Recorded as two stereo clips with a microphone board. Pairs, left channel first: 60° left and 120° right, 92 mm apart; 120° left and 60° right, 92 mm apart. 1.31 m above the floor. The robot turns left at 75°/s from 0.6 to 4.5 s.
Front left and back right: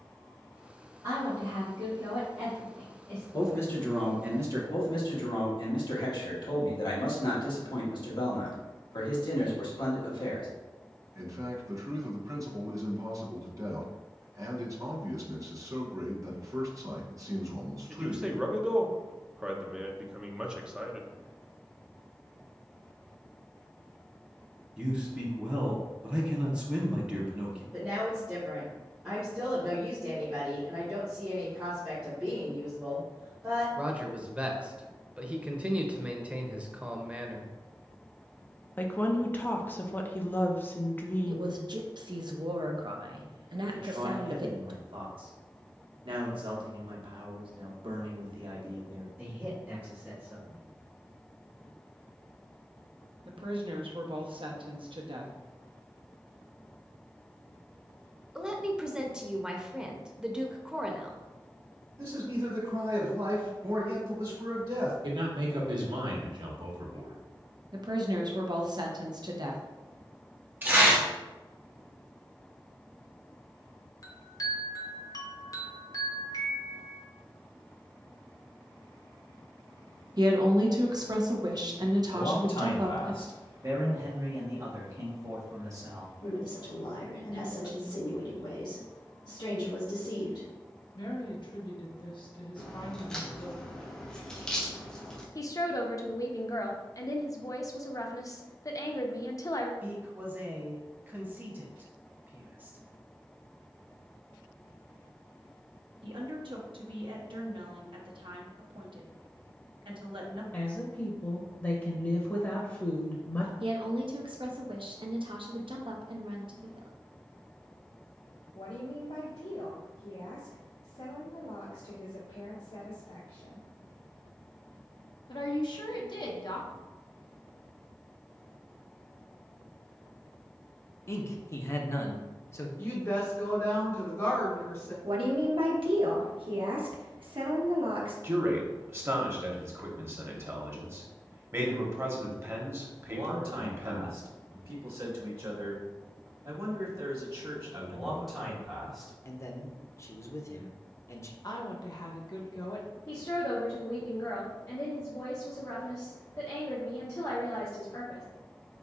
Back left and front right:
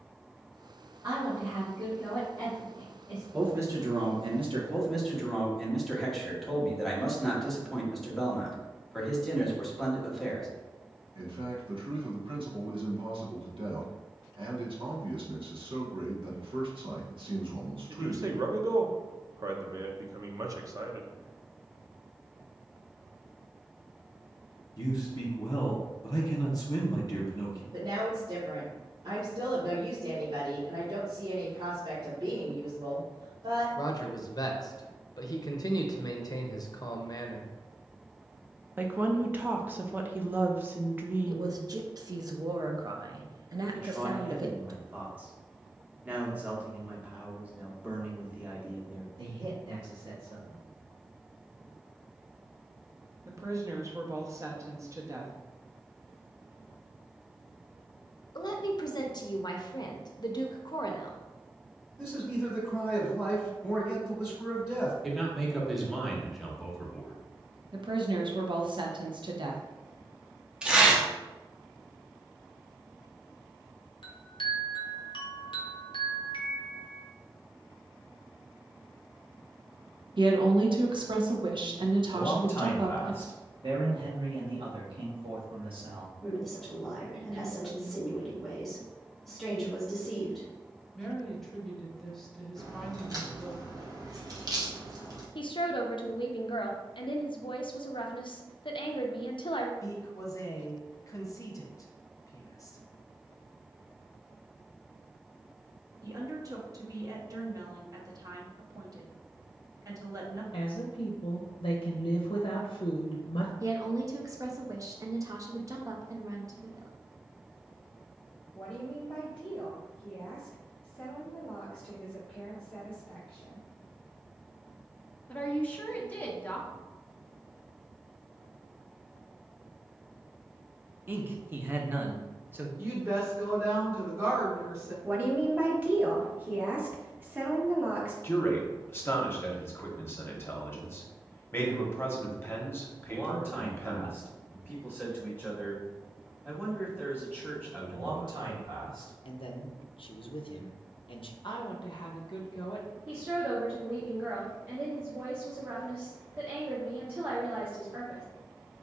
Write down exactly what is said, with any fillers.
Both Mister Jerome and Mister both Mister Jerome and Mister Heckscher told me that I must not disappoint Mister Belmont, for his dinners were splendid affairs. In fact, the truth of the principle is impossible to doubt, and its obviousness is so great that at first sight it seems almost Did true. Did you say Ruggido? Cried the man, becoming much excited. You speak well, but I cannot swim, my dear Pinocchio. But now it's different. I'm still of no use to anybody, and I don't see any prospect of being useful, but... Roger was vexed, but he continued to maintain his calm manner. Like one who talks of what he loves in dreams. It was Gypsy's war cry, and at the sound of it... my thoughts, now exulting in my powers, now burning with the idea there. They hit, Nexa said suddenly. The prisoners were both sentenced to death. Let me present to you my friend, the Duke Coronel. This is neither the cry of life, nor yet the whisper of death. He did not make up his mind to jump overboard. The prisoners were both sentenced to death. He had only to express a wish, and Natasha would jump up and... Baron Henry and the other came forth from the cell. Ruth is such a liar, and has such insinuating ways. The stranger was deceived. Mary attributed this to his finding his book. He strode over to the weeping girl, and in his voice was a roughness that angered me until I... He was a conceited pianist. He undertook to be at Durnmelling at the time appointed, and to let nothing... As a people, they can live without food, but... He had only to express a wish, and Natasha would jump up and run to the hill. What do you mean by deal? He asked, settling the logs to his apparent satisfaction. But are you sure it did, Doc? Ink he had none, so... You'd best go down to the garden or say... What do you mean by deal? He asked, settling the logs... Curate, astonished at his quickness and intelligence, made him a present of pens, paper, long time passed. People said to each other, I wonder if there is a church out in a long time passed. And then she was with him, and she... I want to have a good go at... He strode over to the weeping girl, and in his voice was a roughness that angered me until I realized his purpose.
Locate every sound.
1.0 s a woman speaking: 95° right, 1.7 m; by 3.2 s 100° left, 1.7 m
3.3 s a man speaking: 20° left, 0.9 m; by 4.6 s 70° right, 0.9 m
4.7 s a man speaking: 30° left, 1.2 m
11.2 s a man speaking: 70° right, 1.0 m
17.9 s a man speaking: 45° right, 0.6 m
24.8 s a man speaking: 165° left, 0.9 m
27.7 s a woman speaking: 45° right, 1.9 m
33.8 s a man speaking: 165° left, 0.7 m
38.8 s a woman speaking: straight ahead, 0.5 m
41.3 s a woman speaking: 95° right, 0.6 m
43.7 s a man speaking: 130° right, 1.1 m
49.2 s a man speaking: 55° right, 1.9 m
53.2 s a woman speaking: 115° right, 0.9 m
58.4 s a woman speaking: 160° left, 0.6 m
62.0 s a man speaking: 145° right, 1.4 m
65.0 s a man speaking: 150° right, 1.1 m
67.7 s a woman speaking: 85° right, 0.7 m
70.6 s tearing paper: 125° right, 0.8 m
74.0 s a chime: 105° left, 0.6 m
80.2 s a woman speaking: 85° right, 0.8 m
82.1 s a man speaking: 60° left, 1.2 m
83.6 s a man speaking: 70° right, 1.4 m
86.2 s a woman speaking: 35° left, 2.0 m
91.0 s a woman speaking: 35° left, 1.1 m
92.6 s a crack: 25° right, 1.0 m
95.3 s a woman speaking: 105° left, 0.6 m
99.8 s a man speaking: 170° left, 0.9 m
106.0 s a woman speaking: 105° right, 1.0 m
110.5 s a woman speaking: 125° left, 0.7 m
113.6 s a woman speaking: 110° right, 0.8 m
118.5 s a woman speaking: 45° left, 1.7 m
125.3 s a woman speaking: 50° left, 0.9 m
131.1 s a man speaking: 5° left, 0.6 m
132.8 s a woman speaking: straight ahead, 1.9 m
135.0 s a woman speaking: 130° right, 1.1 m
138.2 s a man speaking: straight behind, 0.9 m
143.1 s a man speaking: 125° right, 1.4 m
147.9 s a man speaking: 30° right, 1.8 m
149.2 s a man speaking: 115° left, 0.6 m
151.4 s a woman speaking: 95° left, 0.8 m
153.1 s a woman speaking: 5° left, 0.9 m